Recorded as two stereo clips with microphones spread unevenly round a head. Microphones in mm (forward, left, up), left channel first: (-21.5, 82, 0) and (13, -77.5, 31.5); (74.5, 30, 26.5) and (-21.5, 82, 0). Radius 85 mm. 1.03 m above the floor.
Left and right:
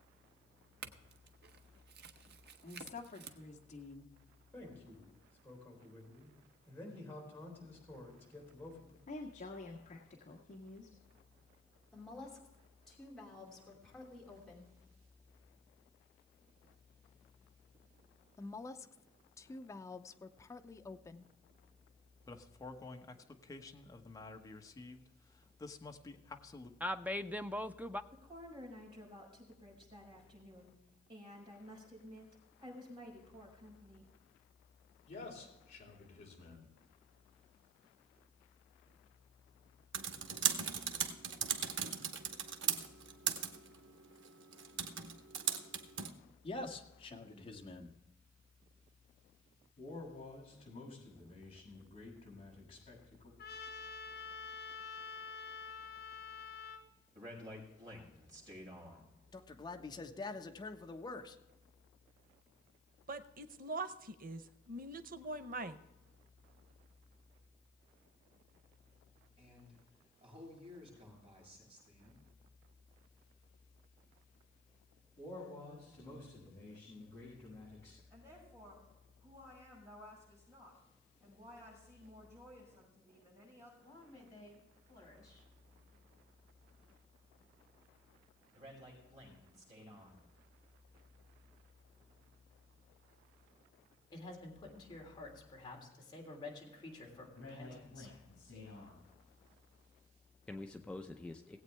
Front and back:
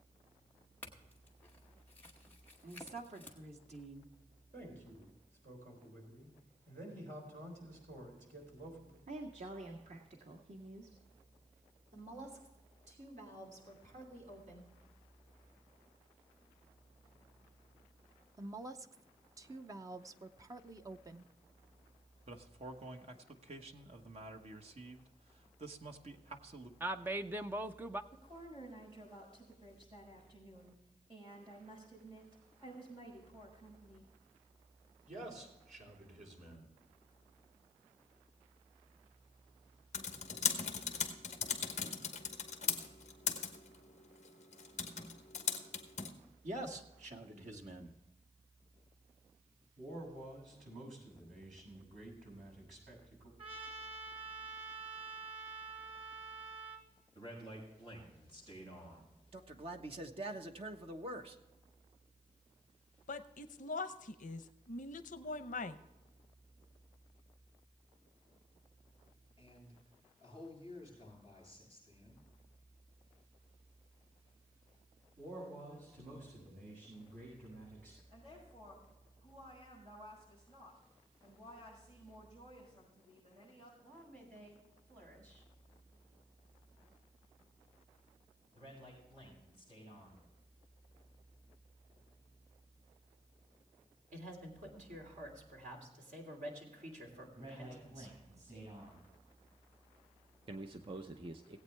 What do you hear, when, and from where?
0.8 s a clink: 110° right, 0.8 m
2.6 s a woman speaking: 150° left, 2 m
4.5 s a man speaking: straight behind, 3.5 m
9.1 s a woman speaking: 145° left, 1.4 m
11.9 s a woman speaking: 170° right, 3 m
18.4 s a woman speaking: 150° left, 0.7 m
22.3 s a man speaking: 170° left, 1.2 m
26.8 s a woman speaking: 170° right, 0.5 m
28.1 s a woman speaking: 140° right, 5 m
35.1 s a man speaking: 155° left, 4.5 m
39.9 s typing on a keyboard: 70° right, 1.1 m
46.4 s a man speaking: 160° left, 1.9 m
49.8 s a man speaking: 160° left, 6 m
53.4 s a trumpet: 125° left, 2.5 m
57.1 s a man speaking: 145° right, 6 m
59.3 s a man speaking: 160° left, 1.3 m
63.1 s a woman speaking: 35° right, 0.7 m
69.4 s a man speaking: 135° right, 7.5 m
75.2 s a man speaking: 175° left, 7 m
78.1 s a woman speaking: 150° right, 6 m
83.8 s a woman speaking: 175° left, 5.5 m
88.5 s a man speaking: 140° right, 6.5 m
94.1 s a man speaking: 170° left, 3 m
97.3 s a man speaking: 125° left, 6 m
100.5 s a man speaking: straight behind, 0.6 m